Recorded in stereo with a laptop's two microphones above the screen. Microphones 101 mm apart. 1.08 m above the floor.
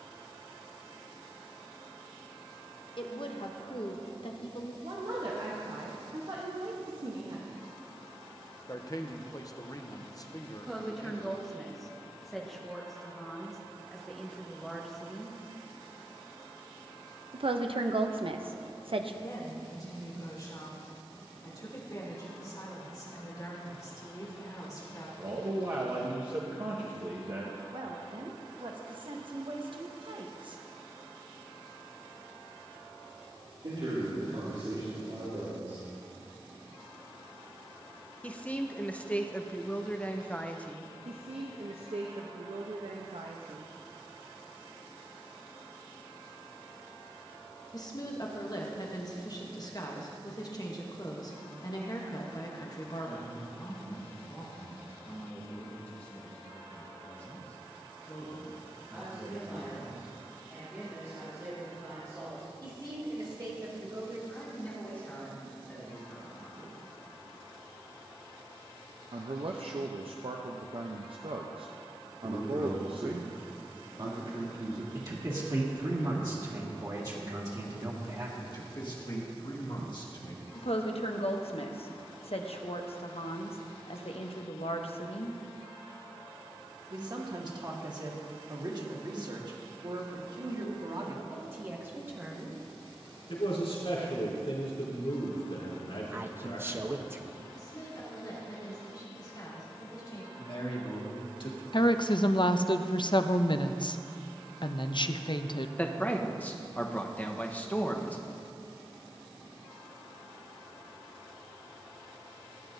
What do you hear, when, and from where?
3.0 s a woman speaking: 55° left (ahead or behind), 0.8 m
4.8 s a woman speaking: 55° right (ahead or behind), 0.9 m
8.7 s a man speaking: 40° left (ahead or behind), 0.6 m
10.6 s a woman speaking: centre (ahead or behind), 1.1 m
17.3 s a woman speaking: 65° right (ahead or behind), 0.6 m
19.2 s a woman speaking: 40° left (ahead or behind), 3 m
25.2 s a man speaking: 45° right (ahead or behind), 1.2 m
27.7 s a woman speaking: 55° right (ahead or behind), 1.1 m
33.6 s a man speaking: 70° right (ahead or behind), 3 m
38.2 s a woman speaking: 15° left (ahead or behind), 0.8 m
41.0 s a woman speaking: 80° right, 0.7 m
47.7 s a woman speaking: 40° left (ahead or behind), 1.0 m
53.0 s a man speaking: 20° left (ahead or behind), 1.4 m
58.9 s a man speaking: 30° right (ahead or behind), 3 m
62.6 s a woman speaking: 45° right (ahead or behind), 2.5 m
64.3 s a man speaking: 15° left (ahead or behind), 3.5 m
69.1 s a man speaking: 65° right (ahead or behind), 0.7 m
72.2 s a man speaking: 50° right (ahead or behind), 2.5 m
74.9 s a man speaking: 45° right (ahead or behind), 2.0 m
78.4 s a man speaking: 50° left (ahead or behind), 1.7 m
80.5 s a woman speaking: 80° left, 0.9 m
86.9 s a man speaking: 45° right (ahead or behind), 1.6 m
91.3 s a woman speaking: 20° right (ahead or behind), 1.2 m
93.3 s a man speaking: 70° left (ahead or behind), 3.5 m
96.1 s a man speaking: 20° right (ahead or behind), 0.8 m
97.5 s a woman speaking: 45° left (ahead or behind), 4 m
100.4 s a man speaking: 55° left (ahead or behind), 1.8 m
101.7 s a woman speaking: 50° left (ahead or behind), 0.5 m
105.8 s a man speaking: 15° left (ahead or behind), 1.0 m